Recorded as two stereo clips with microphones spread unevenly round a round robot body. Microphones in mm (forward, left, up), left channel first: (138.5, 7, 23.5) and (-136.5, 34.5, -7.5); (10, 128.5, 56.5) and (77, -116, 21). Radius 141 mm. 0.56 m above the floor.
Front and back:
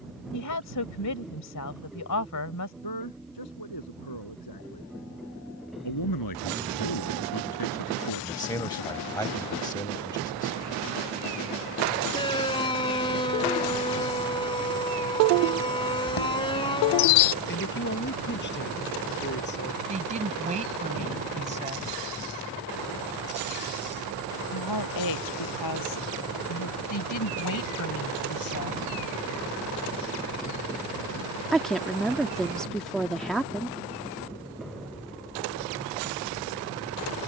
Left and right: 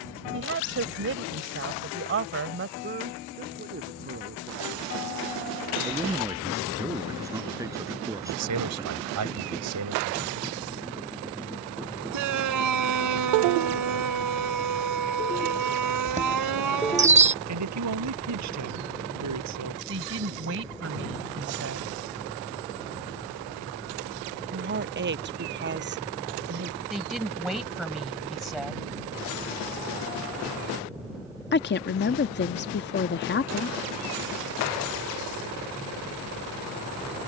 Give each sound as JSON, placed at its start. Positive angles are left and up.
{"t": 0.3, "sound": "a woman speaking", "azimuth_deg": -40}
{"t": 2.8, "sound": "a man speaking", "azimuth_deg": -20}
{"t": 5.8, "sound": "a man speaking", "azimuth_deg": 5}
{"t": 8.2, "sound": "a man speaking", "azimuth_deg": -85}
{"t": 12.1, "sound": "a shout", "azimuth_deg": -80}
{"t": 16.1, "sound": "a chime", "azimuth_deg": -10}
{"t": 17.5, "sound": "a man speaking", "azimuth_deg": -60}
{"t": 19.9, "sound": "a woman speaking", "azimuth_deg": -120}
{"t": 24.5, "sound": "a woman speaking", "azimuth_deg": -30}
{"t": 26.9, "sound": "a woman speaking", "azimuth_deg": 15}
{"t": 31.5, "sound": "a woman speaking", "azimuth_deg": 90}